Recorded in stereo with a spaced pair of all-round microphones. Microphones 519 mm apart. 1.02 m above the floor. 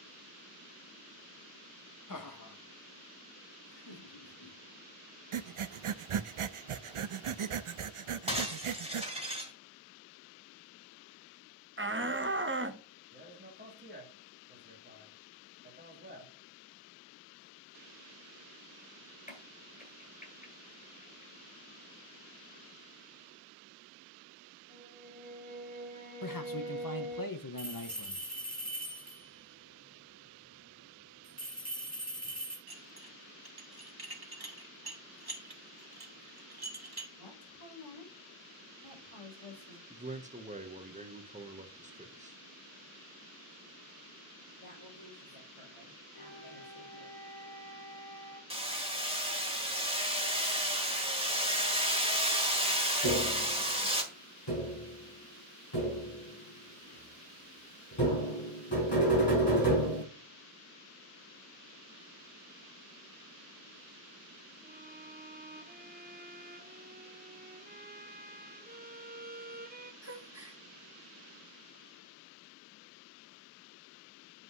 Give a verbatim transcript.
There's no cost here. What's your car? That was well. Perhaps we can find play for them in Iceland. What's going on? That car is listening. He glanced away while the angry color left his face. That will do, she said curtly.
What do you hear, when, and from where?
2.1 s laughter: 35° left (ahead or behind), 0.9 m; by 4.6 s 50° left (ahead or behind), 2.5 m
5.3 s breathing: 70° right (ahead or behind), 0.5 m
8.3 s breaking glass: 10° right (ahead or behind), 1.9 m
11.8 s a shout: 25° right (ahead or behind), 0.8 m
13.1 s a man speaking: 20° right (ahead or behind), 3 m
19.3 s a crack: 15° left (ahead or behind), 1.9 m
24.7 s a violin: 70° left (ahead or behind), 5.5 m
26.2 s a man speaking: 40° left (ahead or behind), 0.9 m
27.6 s a bell: centre (ahead or behind), 3.5 m
32.7 s dishes clattering: 45° right (ahead or behind), 1.3 m
37.2 s a woman speaking: 50° left (ahead or behind), 3 m
39.9 s a man speaking: 15° right (ahead or behind), 0.9 m
44.6 s a woman speaking: 70° left (ahead or behind), 2.5 m
46.1 s a flute: 25° left (ahead or behind), 3.5 m
48.5 s hammering: 10° right (ahead or behind), 1.6 m
53.0 s tapping: 50° left (ahead or behind), 4 m
64.6 s a violin: 20° right (ahead or behind), 0.6 m
70.0 s a gasp: 25° right (ahead or behind), 1.1 m